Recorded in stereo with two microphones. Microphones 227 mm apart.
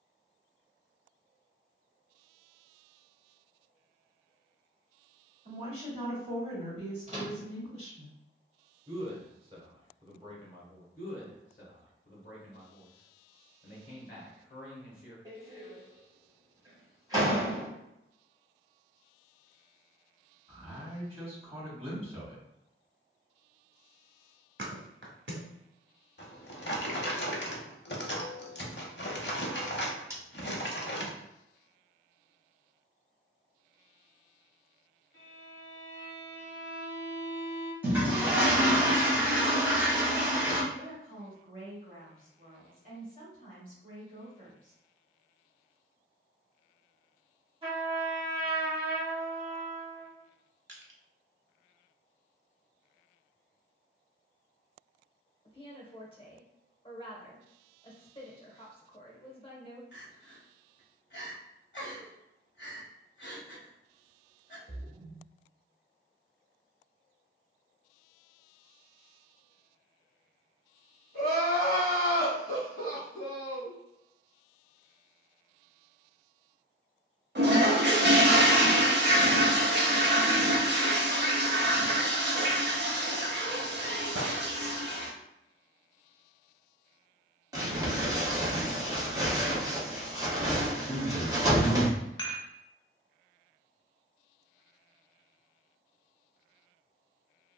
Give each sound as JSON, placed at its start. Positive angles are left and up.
{"t": 5.5, "sound": "a woman speaking", "side_deg": -30, "distance_m": 1.5}
{"t": 7.1, "sound": "a microwave", "side_deg": -30, "distance_m": 1.0}
{"t": 8.9, "sound": "a man speaking", "side_deg": -25, "distance_m": 1.0}
{"t": 11.0, "sound": "a man speaking", "side_deg": 35, "distance_m": 1.2}
{"t": 15.2, "sound": "a door slam", "side_deg": -15, "distance_m": 1.5}
{"t": 20.5, "sound": "a man speaking", "side_deg": -25, "distance_m": 1.8}
{"t": 24.6, "sound": "a thud", "side_deg": -55, "distance_m": 0.9}
{"t": 26.2, "sound": "a drawer", "side_deg": 50, "distance_m": 0.6}
{"t": 30.1, "sound": "scissors", "side_deg": -10, "distance_m": 1.4}
{"t": 35.1, "sound": "a violin", "side_deg": 60, "distance_m": 1.0}
{"t": 37.8, "sound": "a toilet flushing", "side_deg": -10, "distance_m": 1.2}
{"t": 40.7, "sound": "a woman speaking", "side_deg": -40, "distance_m": 1.8}
{"t": 47.6, "sound": "a trumpet", "side_deg": -25, "distance_m": 1.8}
{"t": 50.7, "sound": "crushing", "side_deg": -60, "distance_m": 0.7}
{"t": 55.5, "sound": "a woman speaking", "side_deg": 25, "distance_m": 0.9}
{"t": 59.9, "sound": "crying", "side_deg": 50, "distance_m": 0.9}
{"t": 64.7, "sound": "a splash", "side_deg": -30, "distance_m": 0.6}
{"t": 71.1, "sound": "crying", "side_deg": -40, "distance_m": 1.9}
{"t": 77.3, "sound": "a toilet flushing", "side_deg": -50, "distance_m": 0.6}
{"t": 84.2, "sound": "a gunshot", "side_deg": -75, "distance_m": 0.5}
{"t": 87.5, "sound": "crumpling", "side_deg": -15, "distance_m": 1.0}
{"t": 90.9, "sound": "a man speaking", "side_deg": -25, "distance_m": 0.9}
{"t": 92.2, "sound": "dishes clattering", "side_deg": 20, "distance_m": 0.5}